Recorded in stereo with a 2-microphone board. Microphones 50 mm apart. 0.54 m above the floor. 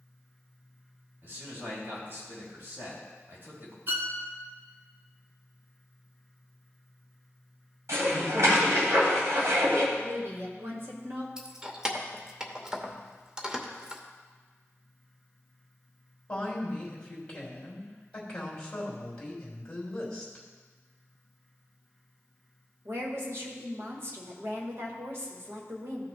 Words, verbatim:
As soon as I had got the spinnaker set, I took the... Ready at one signal. Find me if you can. Account for Aldi in the list. Where was the shrieking monster that ran without horses like the wind?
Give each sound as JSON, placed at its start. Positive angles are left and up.
{"t": 1.2, "sound": "a man speaking", "side_deg": -45, "distance_m": 3.5}
{"t": 3.9, "sound": "a violin", "side_deg": -40, "distance_m": 1.3}
{"t": 7.9, "sound": "dishes clattering", "side_deg": -75, "distance_m": 2.0}
{"t": 10.0, "sound": "a woman speaking", "side_deg": -60, "distance_m": 2.0}
{"t": 11.4, "sound": "keys jangling", "side_deg": -15, "distance_m": 0.8}
{"t": 16.3, "sound": "a woman speaking", "side_deg": 15, "distance_m": 3.0}
{"t": 22.9, "sound": "a woman speaking", "side_deg": -60, "distance_m": 1.9}